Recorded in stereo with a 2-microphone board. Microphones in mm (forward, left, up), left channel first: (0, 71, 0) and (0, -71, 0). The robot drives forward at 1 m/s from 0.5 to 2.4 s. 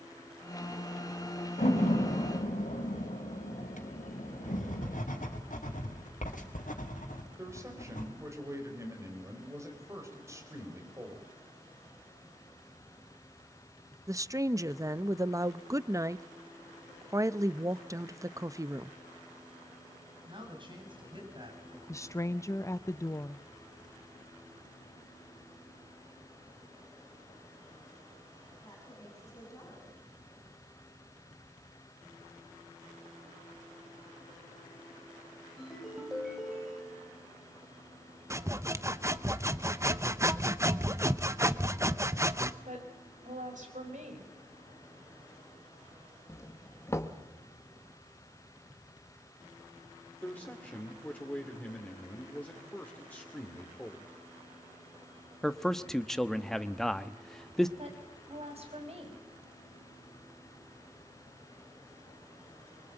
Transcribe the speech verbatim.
The reception which awaited him in England was at first extremely cold. The stranger then, with a loud good night, quietly walked out of the coffee room. Now the chance to hit that. The stranger at the door. For me. The reception which awaited him in England was at first extremely cold. Her first two children having died, this but alas for me.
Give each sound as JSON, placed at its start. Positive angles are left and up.
{"t": 1.6, "sound": "a door slam", "side_deg": 55, "distance_m": 3.5}
{"t": 4.5, "sound": "writing", "side_deg": 70, "distance_m": 3.0}
{"t": 7.4, "sound": "a man speaking", "side_deg": -20, "distance_m": 5.0}
{"t": 14.1, "sound": "a woman speaking", "side_deg": -25, "distance_m": 0.6}
{"t": 20.3, "sound": "a man speaking", "side_deg": -35, "distance_m": 7.5}
{"t": 21.9, "sound": "a woman speaking", "side_deg": 20, "distance_m": 0.7}
{"t": 28.6, "sound": "a woman speaking", "side_deg": 20, "distance_m": 6.0}
{"t": 35.6, "sound": "a ringtone", "side_deg": 0, "distance_m": 4.5}
{"t": 38.3, "sound": "sawing", "side_deg": -20, "distance_m": 0.8}
{"t": 42.6, "sound": "a woman speaking", "side_deg": -65, "distance_m": 5.5}
{"t": 46.3, "sound": "a doorbell", "side_deg": 20, "distance_m": 1.7}
{"t": 50.2, "sound": "a man speaking", "side_deg": 10, "distance_m": 2.5}
{"t": 55.4, "sound": "a man speaking", "side_deg": 5, "distance_m": 1.0}
{"t": 57.8, "sound": "a woman speaking", "side_deg": -50, "distance_m": 5.5}